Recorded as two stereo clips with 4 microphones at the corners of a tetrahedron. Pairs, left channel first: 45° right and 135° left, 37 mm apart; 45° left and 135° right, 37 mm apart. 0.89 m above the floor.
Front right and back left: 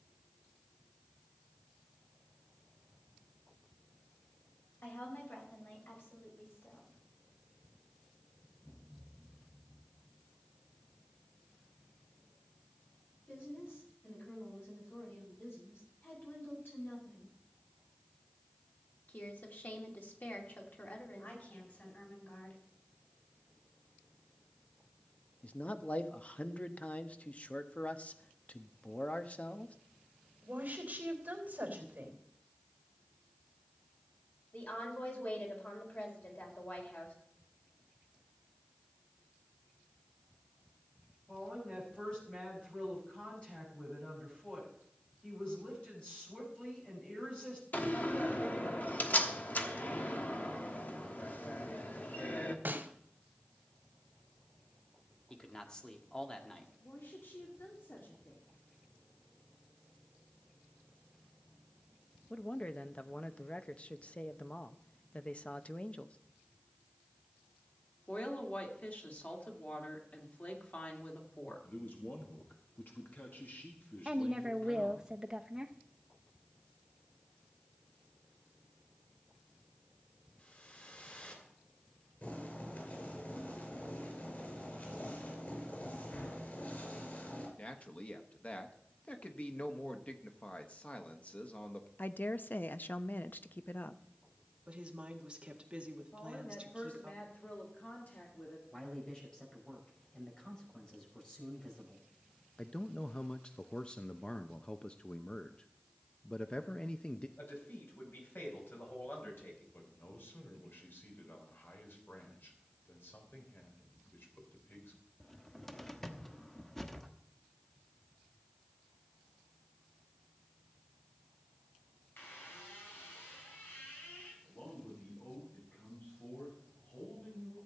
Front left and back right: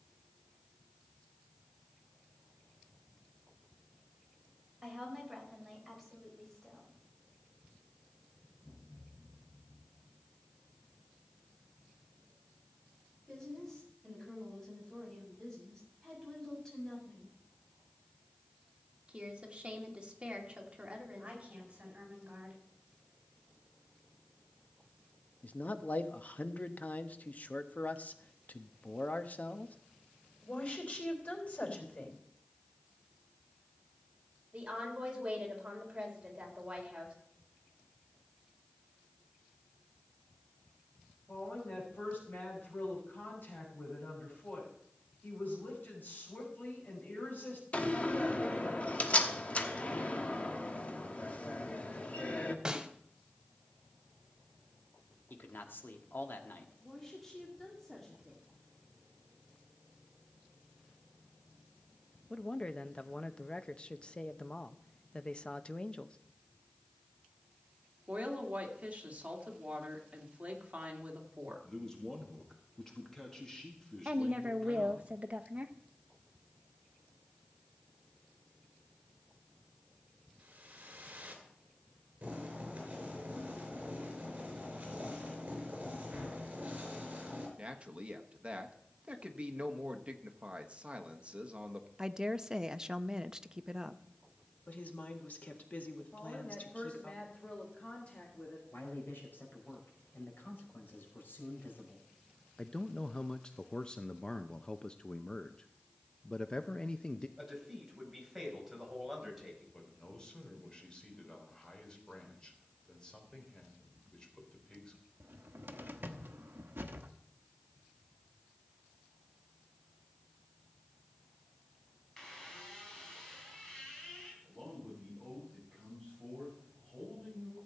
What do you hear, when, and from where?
4.8 s a woman speaking: 60° right, 4.5 m; by 6.9 s 35° right, 5 m
8.7 s a thud: 5° right, 5 m
13.3 s a woman speaking: 35° right, 7.5 m
19.1 s a woman speaking: 75° right, 2.5 m
21.2 s a woman speaking: 80° right, 6 m
25.4 s a man speaking: 5° left, 0.9 m
30.4 s a woman speaking: 90° left, 3 m
34.5 s a woman speaking: 75° right, 4 m
41.3 s a woman speaking: 15° left, 5.5 m
47.7 s a door slam: 5° right, 1.3 m
52.6 s a snare drum: 155° left, 1.3 m
55.3 s a man speaking: 25° left, 1.6 m
56.8 s a woman speaking: 35° right, 2.0 m
62.3 s a man speaking: 5° right, 0.7 m
68.1 s a woman speaking: 80° right, 2.5 m
71.6 s a man speaking: 30° right, 1.7 m
74.0 s a woman speaking: 160° right, 0.6 m
80.4 s a whoosh: 90° right, 2.5 m
82.2 s boiling: 80° right, 4.5 m
87.6 s a man speaking: 85° right, 1.3 m
92.0 s a woman speaking: 65° right, 0.6 m
94.7 s a woman speaking: 75° left, 1.9 m
96.1 s a woman speaking: 10° right, 1.9 m
98.7 s a man speaking: 25° left, 5 m
102.6 s a man speaking: 5° right, 0.6 m
107.4 s a man speaking: 45° right, 4 m
109.7 s a man speaking: 25° right, 3.5 m
115.2 s a cupboard door: 125° right, 1.0 m
122.2 s a squeak: 35° right, 4 m
124.4 s a man speaking: 40° right, 5.5 m